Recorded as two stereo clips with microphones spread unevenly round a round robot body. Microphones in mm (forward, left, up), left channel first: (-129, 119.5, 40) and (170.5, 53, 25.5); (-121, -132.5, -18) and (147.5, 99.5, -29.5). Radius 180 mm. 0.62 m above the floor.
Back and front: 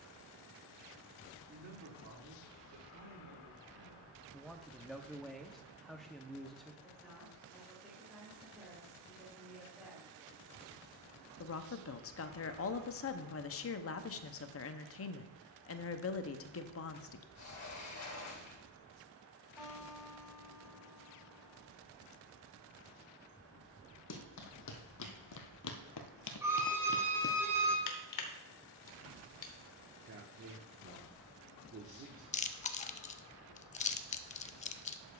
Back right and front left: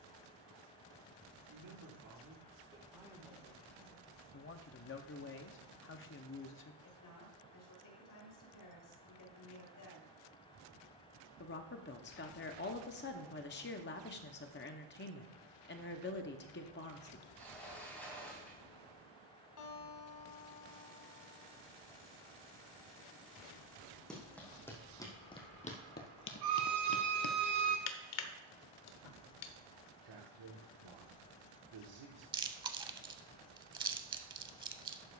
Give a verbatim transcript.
She wants you to know her ways, how she amuses her. The Rotherbills got there all of a sudden by the sheer lavishness of their entertainment and their ability to give bonds to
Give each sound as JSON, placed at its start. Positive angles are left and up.
{"t": 1.5, "sound": "a man speaking", "azimuth_deg": 20, "distance_m": 2.0}
{"t": 4.3, "sound": "a man speaking", "azimuth_deg": -100, "distance_m": 0.6}
{"t": 6.8, "sound": "a woman speaking", "azimuth_deg": -105, "distance_m": 3.0}
{"t": 11.4, "sound": "a woman speaking", "azimuth_deg": 175, "distance_m": 0.7}
{"t": 17.4, "sound": "a sliding door", "azimuth_deg": 135, "distance_m": 2.5}
{"t": 19.6, "sound": "a guitar", "azimuth_deg": -100, "distance_m": 2.0}
{"t": 24.1, "sound": "running footsteps", "azimuth_deg": 135, "distance_m": 2.5}
{"t": 26.4, "sound": "a violin", "azimuth_deg": 70, "distance_m": 2.5}
{"t": 27.9, "sound": "crushing", "azimuth_deg": -155, "distance_m": 1.0}
{"t": 30.0, "sound": "a man speaking", "azimuth_deg": 30, "distance_m": 1.2}
{"t": 32.3, "sound": "chewing", "azimuth_deg": 115, "distance_m": 0.5}